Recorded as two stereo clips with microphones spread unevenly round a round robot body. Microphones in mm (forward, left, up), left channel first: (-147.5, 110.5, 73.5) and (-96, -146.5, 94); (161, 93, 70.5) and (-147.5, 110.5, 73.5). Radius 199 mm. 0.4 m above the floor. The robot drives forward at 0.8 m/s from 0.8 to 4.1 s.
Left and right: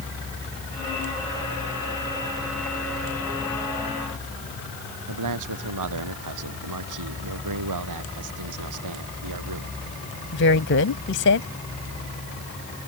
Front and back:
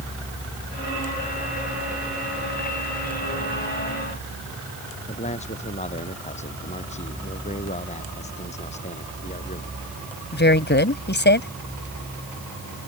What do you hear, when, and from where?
5.1 s a man speaking: 75° right
10.3 s a woman speaking: 55° left